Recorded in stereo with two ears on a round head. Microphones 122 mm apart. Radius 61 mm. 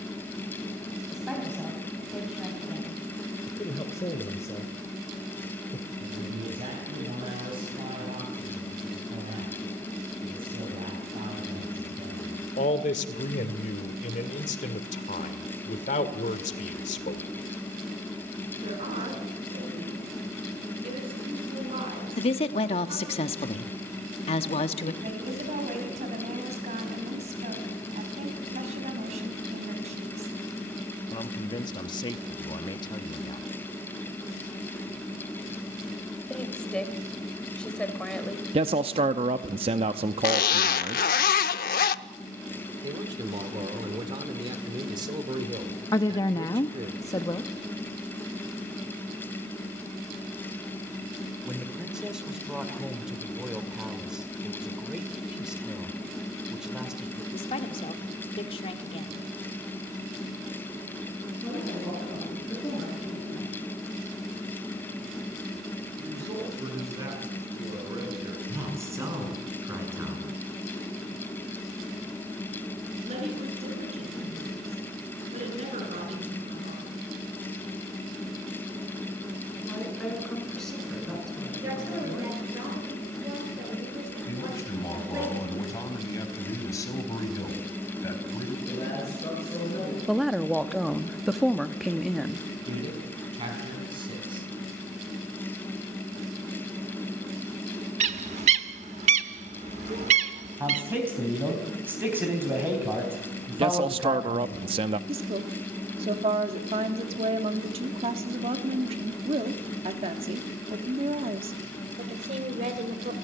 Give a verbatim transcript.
Despite yourself, what are you trying to say? Couldn't help saying to myself. And then the exact one hour squatter auction will come out. It will still lack five minutes of time. All this Brienne knew in an instant of time, without words being spoken. There are, maybe, inexcusable lies. The visit went off successfully, as was to... Lady Isabel waited till the man was gone and then spoke, a faint flush of emotion in her cheeks. When I'm convinced I'm safe with you, I may tell you about it. Thanks, Dick, she said quietly. Guess I'll start her up and send out some calls for you. They lunched in Marlborough and went on in the afternoon to Silbury Hill. Are they there now? Said Will. When the princess was brought home to the royal palace, there was a great feast held, which lasted for... Despite himself, Dick shrank again. What in the world are you doing? The results produce that to a hereditary. Not so, cried Tom. Letty was diligent in his, but it never got into her heart. Why, I have come to see her, that's why. The artillery man nodded and warned that Lady Elizabeth... They lunched in Marlborough and went on in the afternoon to Silbury Hill. That pretty... The lad struck so little. The latter walked on. The former came in. Judith, chapter six. Hans takes the needle, sticks it into a hay cart. Guess I'll start her up and send up. He spoke. So far as it finds its way among the two classes of our community, will, I fancy, open their eyes. But the thing read in the book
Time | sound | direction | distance
1.1 | a woman speaking | 5° right (ahead or behind) | 4.5 m
3.5 | a man speaking | 20° left (ahead or behind) | 2 m
6.0 | a man speaking | 40° right (ahead or behind) | 5.5 m
12.6 | a man speaking | 55° left (ahead or behind) | 1.9 m
18.6 | a woman speaking | 40° right (ahead or behind) | 7 m
22.2 | a woman speaking | 45° left (ahead or behind) | 1.1 m
25.0 | a woman speaking | 55° right (ahead or behind) | 4 m
31.1 | a man speaking | 35° left (ahead or behind) | 1.1 m
36.3 | a woman speaking | 5° left (ahead or behind) | 3 m
38.5 | a man speaking | 45° right (ahead or behind) | 0.6 m
40.2 | a zipper | 70° left (ahead or behind) | 0.7 m
42.8 | a man speaking | 35° right (ahead or behind) | 2.5 m
45.9 | a woman speaking | 25° left (ahead or behind) | 0.8 m
51.4 | a man speaking | 5° right (ahead or behind) | 2.5 m
57.3 | a woman speaking | 40° left (ahead or behind) | 2 m
61.4 | a woman speaking | centre (ahead or behind) | 8 m
66.0 | a man speaking | 25° right (ahead or behind) | 8 m
68.5 | a man speaking | 20° right (ahead or behind) | 8 m
73.0 | a woman speaking | 50° right (ahead or behind) | 8 m
79.6 | a woman speaking | 5° left (ahead or behind) | 7 m
81.6 | a woman speaking | 20° right (ahead or behind) | 10 m
84.3 | a man speaking | 25° left (ahead or behind) | 4 m
88.7 | a man speaking | 25° left (ahead or behind) | 10 m
90.1 | a woman speaking | centre (ahead or behind) | 0.9 m
92.7 | a man speaking | 40° right (ahead or behind) | 5.5 m
98.0 | a bird | 50° right (ahead or behind) | 1.0 m
100.6 | a man speaking | 15° right (ahead or behind) | 3.5 m
103.6 | a man speaking | 40° right (ahead or behind) | 0.6 m
105.1 | a woman speaking | 45° right (ahead or behind) | 1.7 m
112.0 | a woman speaking | 55° right (ahead or behind) | 3.5 m